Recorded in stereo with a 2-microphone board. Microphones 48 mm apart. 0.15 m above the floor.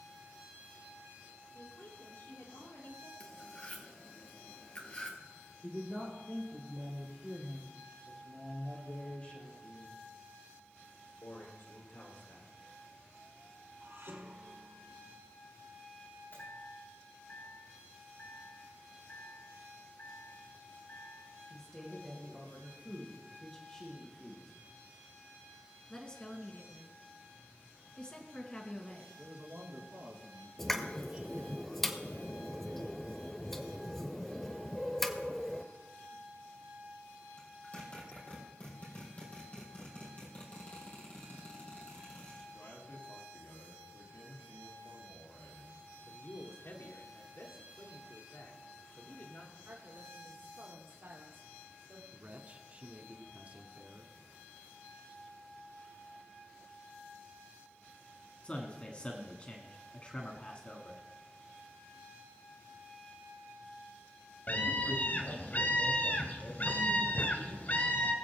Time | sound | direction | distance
1.5 | a woman speaking | 70° left (ahead or behind) | 3 m
3.2 | cutlery clinking | 25° left (ahead or behind) | 1.5 m
5.6 | a woman speaking | 30° left (ahead or behind) | 6 m
11.2 | a man speaking | 65° left (ahead or behind) | 3.5 m
13.8 | dishes clattering | 70° right (ahead or behind) | 3 m
16.3 | a chime | 50° left (ahead or behind) | 4 m
21.5 | a woman speaking | 10° left (ahead or behind) | 3.5 m
25.9 | a woman speaking | 25° left (ahead or behind) | 1.8 m
29.2 | a man speaking | 25° right (ahead or behind) | 2 m
30.6 | a pop | 5° left (ahead or behind) | 0.8 m
37.4 | a zipper | 30° left (ahead or behind) | 3 m
42.5 | a man speaking | 60° left (ahead or behind) | 3 m
46.1 | a man speaking | 60° left (ahead or behind) | 2.0 m
49.6 | a woman speaking | 65° right (ahead or behind) | 3 m
52.1 | a man speaking | 35° right (ahead or behind) | 1.2 m
58.4 | a man speaking | 25° left (ahead or behind) | 1.3 m
64.5 | a scream | 40° left (ahead or behind) | 1.5 m